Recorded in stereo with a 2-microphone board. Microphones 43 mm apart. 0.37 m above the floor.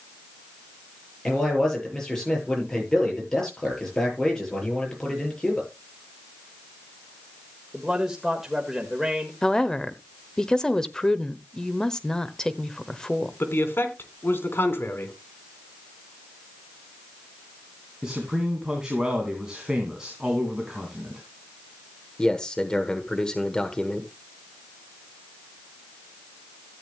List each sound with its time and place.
1.2 s a man speaking: 15° left (ahead or behind), 7.5 m
7.7 s a man speaking: 15° right (ahead or behind), 1.6 m
9.4 s a woman speaking: 15° left (ahead or behind), 1.0 m
13.4 s a man speaking: 60° left (ahead or behind), 3 m
18.0 s a man speaking: 15° right (ahead or behind), 3 m
22.2 s a man speaking: 15° left (ahead or behind), 1.2 m